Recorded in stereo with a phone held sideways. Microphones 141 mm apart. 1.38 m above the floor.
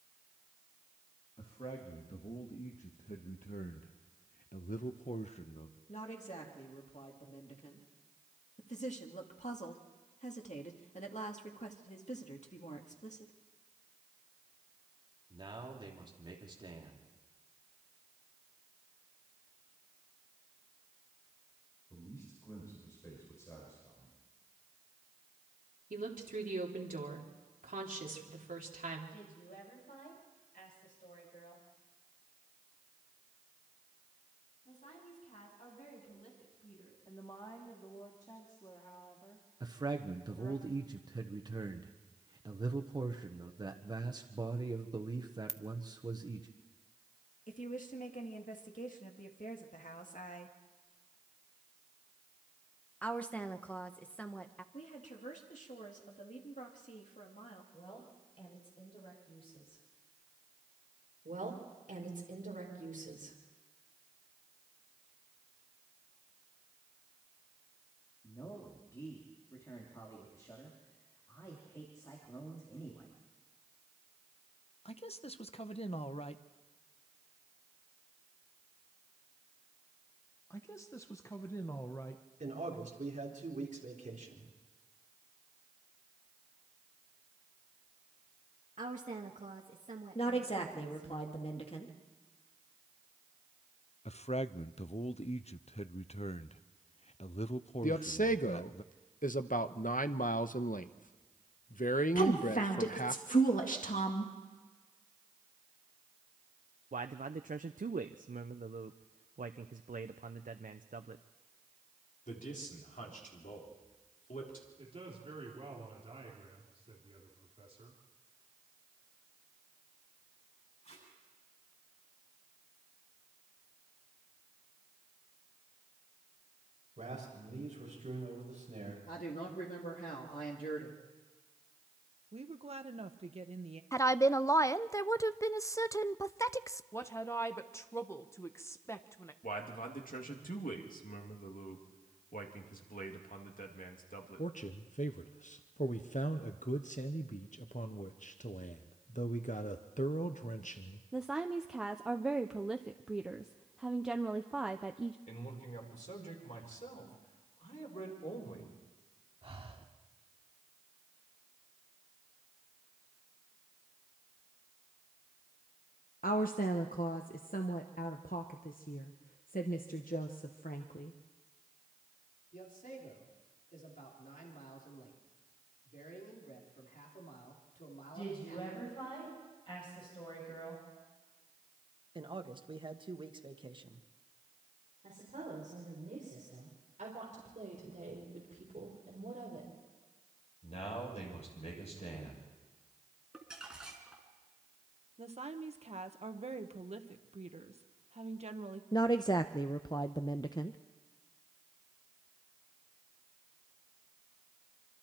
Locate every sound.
1.4 s a man speaking: 45° left (ahead or behind), 2 m; by 5.8 s 40° left (ahead or behind), 1.0 m
5.9 s a woman speaking: 55° left (ahead or behind), 3 m
8.6 s a woman speaking: 55° left (ahead or behind), 2.0 m
15.3 s a man speaking: 30° right (ahead or behind), 3.5 m
21.9 s a man speaking: 25° left (ahead or behind), 6 m
25.9 s a woman speaking: 80° right, 3 m
29.1 s a woman speaking: 75° left (ahead or behind), 7 m
34.6 s a woman speaking: 65° left (ahead or behind), 8.5 m
37.0 s a woman speaking: 30° left (ahead or behind), 2.5 m
39.6 s a man speaking: 30° right (ahead or behind), 1.1 m
45.5 s a ringtone: 5° left (ahead or behind), 0.8 m
47.5 s a woman speaking: 65° left (ahead or behind), 1.8 m
53.0 s a woman speaking: 10° left (ahead or behind), 1.3 m
54.7 s a woman speaking: 60° left (ahead or behind), 3 m
57.7 s a woman speaking: 45° left (ahead or behind), 7 m
61.2 s a woman speaking: 70° right (ahead or behind), 5 m
68.2 s a man speaking: 25° left (ahead or behind), 3 m
74.8 s a man speaking: 45° left (ahead or behind), 0.8 m
80.5 s a man speaking: 20° left (ahead or behind), 0.9 m
82.4 s a man speaking: 60° right (ahead or behind), 4 m
88.8 s a woman speaking: 65° right (ahead or behind), 1.4 m
90.2 s a woman speaking: 45° left (ahead or behind), 2.5 m
94.0 s a man speaking: 50° left (ahead or behind), 0.6 m
97.8 s a man speaking: 70° left (ahead or behind), 0.8 m
102.2 s a woman speaking: 70° left (ahead or behind), 2 m
106.9 s a man speaking: 70° right (ahead or behind), 0.6 m
112.3 s a man speaking: 65° left (ahead or behind), 4 m
114.8 s a man speaking: 40° right (ahead or behind), 3.5 m
120.8 s tape being pulled: 55° left (ahead or behind), 7.5 m
127.0 s a man speaking: 55° right (ahead or behind), 7 m
129.1 s a man speaking: 70° left (ahead or behind), 2 m
132.3 s a woman speaking: 45° right (ahead or behind), 1.1 m
133.9 s a woman speaking: 20° left (ahead or behind), 0.5 m
136.9 s a woman speaking: 20° left (ahead or behind), 1.0 m
139.4 s a man speaking: 75° left (ahead or behind), 2.5 m
144.4 s a man speaking: 60° left (ahead or behind), 0.8 m
151.1 s a woman speaking: 5° right (ahead or behind), 0.7 m
155.3 s a man speaking: 60° left (ahead or behind), 4 m
159.4 s breathing: 40° right (ahead or behind), 1.6 m
166.2 s a woman speaking: 85° left, 0.9 m
172.5 s a man speaking: 70° left (ahead or behind), 3.5 m
178.1 s a woman speaking: 35° left (ahead or behind), 8.5 m
182.2 s a man speaking: 35° right (ahead or behind), 1.3 m
185.0 s a woman speaking: 65° right (ahead or behind), 5 m
187.0 s a woman speaking: 60° right (ahead or behind), 4 m
190.6 s a man speaking: 50° left (ahead or behind), 7 m
193.3 s crumpling: 5° right (ahead or behind), 3.5 m
195.2 s a woman speaking: 50° right (ahead or behind), 1.2 m
198.9 s a woman speaking: 30° left (ahead or behind), 0.6 m